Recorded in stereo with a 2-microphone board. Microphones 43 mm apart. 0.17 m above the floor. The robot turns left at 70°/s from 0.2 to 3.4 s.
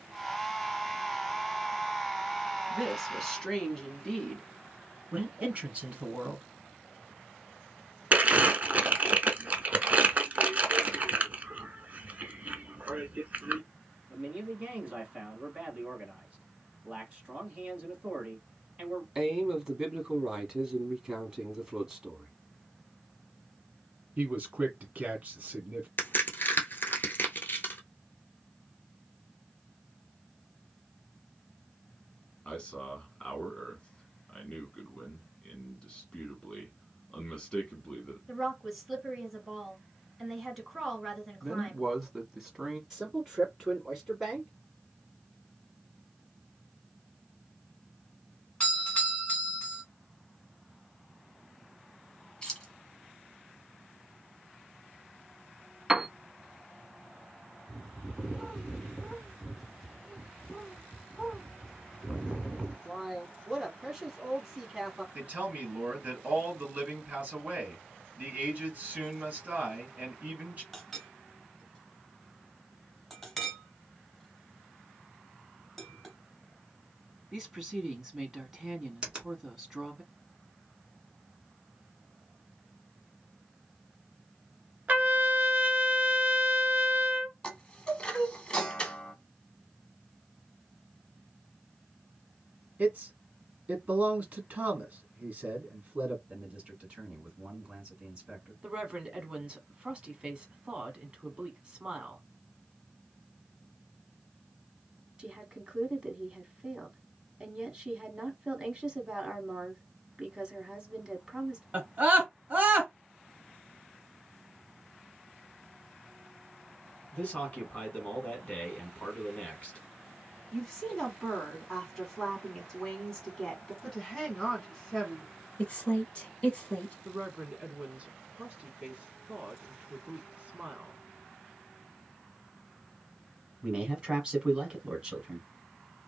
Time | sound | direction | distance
2.7 | a woman speaking | 5° right (ahead or behind) | 1.0 m
5.1 | a man speaking | 25° right (ahead or behind) | 1.3 m
8.1 | crumpling | 40° right (ahead or behind) | 0.6 m
14.1 | a man speaking | 25° right (ahead or behind) | 1.8 m
19.1 | a man speaking | 15° right (ahead or behind) | 1.0 m
24.2 | a man speaking | 35° right (ahead or behind) | 1.3 m
26.0 | a crack | 50° left (ahead or behind) | 1.0 m
32.5 | a man speaking | 20° left (ahead or behind) | 1.3 m
38.3 | a woman speaking | centre (ahead or behind) | 2 m
41.4 | a man speaking | 5° right (ahead or behind) | 1.2 m
42.9 | a man speaking | 5° right (ahead or behind) | 2.0 m
48.6 | a doorbell | 30° left (ahead or behind) | 1.9 m
52.4 | keys jangling | 20° left (ahead or behind) | 1.1 m
55.9 | a piano | 15° right (ahead or behind) | 0.6 m
57.7 | a bird | centre (ahead or behind) | 0.6 m
62.9 | a man speaking | 10° right (ahead or behind) | 1.0 m
65.2 | a man speaking | 35° right (ahead or behind) | 2 m
70.7 | a clink | 10° left (ahead or behind) | 0.9 m
77.3 | a woman speaking | 10° right (ahead or behind) | 1.2 m
79.0 | a finger snap | 20° right (ahead or behind) | 1.3 m
84.9 | a trumpet | 40° right (ahead or behind) | 0.9 m
87.4 | a chime | 25° left (ahead or behind) | 0.9 m
92.8 | a man speaking | 35° right (ahead or behind) | 1.4 m
96.3 | a man speaking | 25° right (ahead or behind) | 2 m
98.6 | a woman speaking | 25° right (ahead or behind) | 1.0 m
105.2 | a woman speaking | 20° right (ahead or behind) | 1.1 m
111.7 | a scream | 30° right (ahead or behind) | 1.2 m
117.1 | a man speaking | 30° left (ahead or behind) | 1.7 m
120.5 | a woman speaking | 10° left (ahead or behind) | 1.7 m
123.8 | a woman speaking | 15° left (ahead or behind) | 1.4 m
125.6 | a woman speaking | 25° left (ahead or behind) | 1.1 m
127.0 | a woman speaking | 30° right (ahead or behind) | 1.7 m
133.6 | a man speaking | 20° right (ahead or behind) | 1.2 m